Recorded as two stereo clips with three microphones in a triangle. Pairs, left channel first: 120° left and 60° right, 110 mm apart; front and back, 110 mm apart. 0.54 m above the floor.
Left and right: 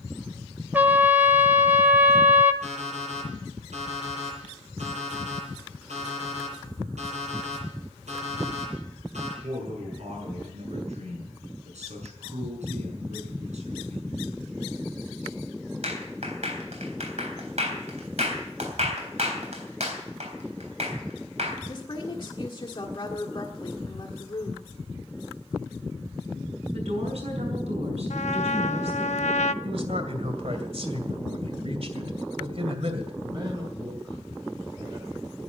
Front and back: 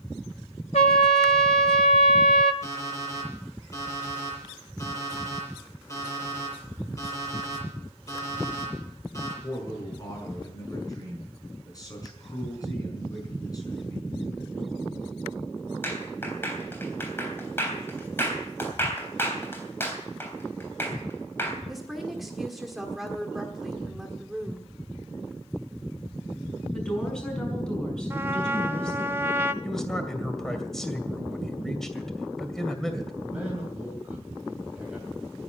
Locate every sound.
0.7 s a trumpet: 15° left, 1.0 m
2.6 s an alarm clock: 60° right, 8.5 m
9.4 s a man speaking: 55° right, 6.5 m
15.8 s a clap: 70° right, 3.5 m
21.7 s a woman speaking: 90° left, 1.5 m
26.7 s a woman speaking: 80° right, 6 m
28.1 s a trumpet: 110° left, 0.6 m
29.6 s a man speaking: 85° right, 2.5 m
33.2 s a man speaking: 100° right, 3.5 m